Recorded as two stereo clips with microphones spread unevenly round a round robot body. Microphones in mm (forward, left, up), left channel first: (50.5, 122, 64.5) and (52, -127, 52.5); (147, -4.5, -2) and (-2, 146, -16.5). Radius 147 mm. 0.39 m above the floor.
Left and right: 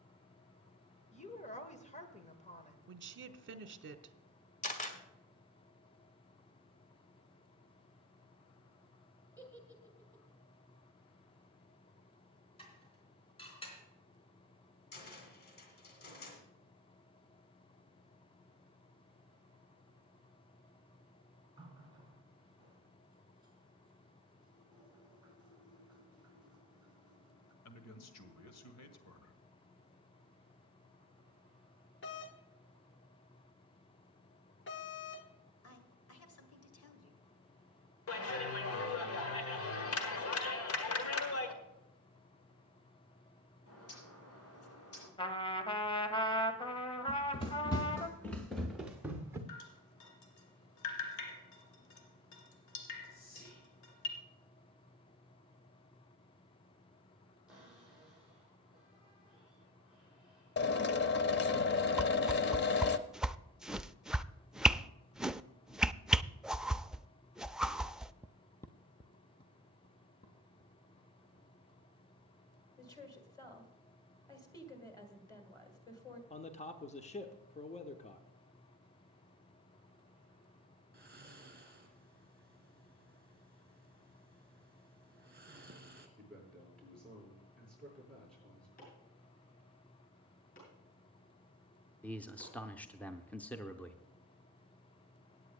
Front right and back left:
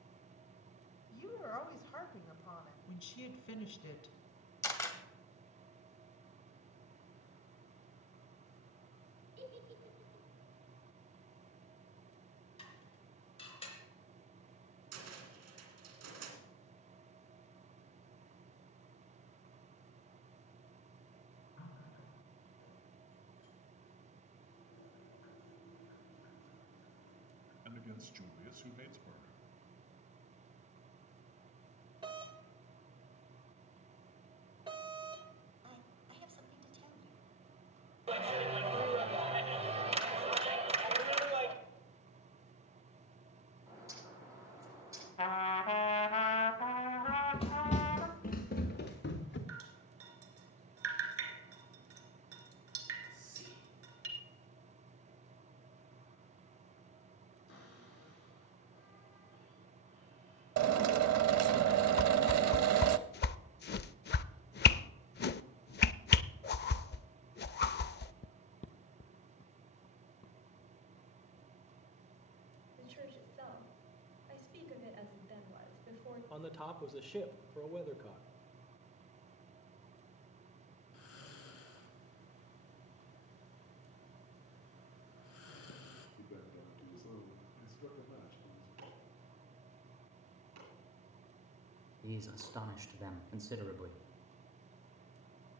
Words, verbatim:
You were always harping upon it. When she had finished it, and against Julius, who hates murder. I, I have something to tell you. The church itself, I speak of it as it then was, before... On the top was a ship for a weathercock. He bent down to his own and struck a match on his... These astonished them considerably.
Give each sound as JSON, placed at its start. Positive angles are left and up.
{"t": 1.1, "sound": "a woman speaking", "azimuth_deg": 30, "distance_m": 1.7}
{"t": 2.9, "sound": "a woman speaking", "azimuth_deg": -70, "distance_m": 1.2}
{"t": 4.6, "sound": "a camera shutter", "azimuth_deg": 30, "distance_m": 2.0}
{"t": 9.4, "sound": "a giggle", "azimuth_deg": 175, "distance_m": 1.9}
{"t": 12.6, "sound": "dishes clattering", "azimuth_deg": 20, "distance_m": 3.5}
{"t": 14.9, "sound": "a cupboard door", "azimuth_deg": 145, "distance_m": 2.5}
{"t": 21.6, "sound": "a running tap", "azimuth_deg": -15, "distance_m": 3.0}
{"t": 27.6, "sound": "a man speaking", "azimuth_deg": 90, "distance_m": 1.8}
{"t": 32.0, "sound": "a doorbell", "azimuth_deg": 80, "distance_m": 1.5}
{"t": 35.6, "sound": "a woman speaking", "azimuth_deg": 75, "distance_m": 2.0}
{"t": 38.1, "sound": "a clap", "azimuth_deg": 80, "distance_m": 1.8}
{"t": 43.7, "sound": "a bird", "azimuth_deg": 60, "distance_m": 7.0}
{"t": 45.2, "sound": "a trumpet", "azimuth_deg": 20, "distance_m": 1.4}
{"t": 47.1, "sound": "running footsteps", "azimuth_deg": 25, "distance_m": 1.7}
{"t": 49.5, "sound": "dripping", "azimuth_deg": 120, "distance_m": 2.5}
{"t": 53.1, "sound": "whispering", "azimuth_deg": 135, "distance_m": 3.5}
{"t": 57.5, "sound": "a cupboard door", "azimuth_deg": -5, "distance_m": 7.0}
{"t": 60.6, "sound": "a drill", "azimuth_deg": 145, "distance_m": 0.6}
{"t": 62.0, "sound": "a whoosh", "azimuth_deg": -5, "distance_m": 0.5}
{"t": 68.2, "sound": "footsteps", "azimuth_deg": -5, "distance_m": 0.5}
{"t": 72.8, "sound": "a woman speaking", "azimuth_deg": 165, "distance_m": 1.9}
{"t": 76.3, "sound": "a man speaking", "azimuth_deg": 50, "distance_m": 1.0}
{"t": 80.9, "sound": "snoring", "azimuth_deg": -35, "distance_m": 2.5}
{"t": 86.2, "sound": "a man speaking", "azimuth_deg": 5, "distance_m": 7.5}
{"t": 88.8, "sound": "chopping", "azimuth_deg": 150, "distance_m": 7.0}
{"t": 92.0, "sound": "a man speaking", "azimuth_deg": 175, "distance_m": 0.8}